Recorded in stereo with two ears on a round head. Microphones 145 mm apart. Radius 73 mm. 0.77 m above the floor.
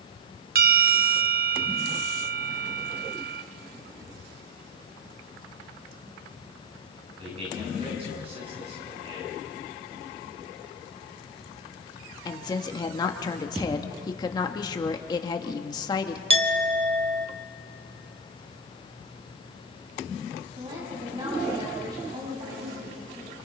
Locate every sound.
0.6 s a bell: 60° right (ahead or behind), 0.8 m
7.2 s a man speaking: 35° right (ahead or behind), 7.5 m
12.2 s a woman speaking: 25° left (ahead or behind), 1.5 m
16.3 s a clink: 40° right (ahead or behind), 1.1 m
20.6 s a woman speaking: 30° right (ahead or behind), 6.5 m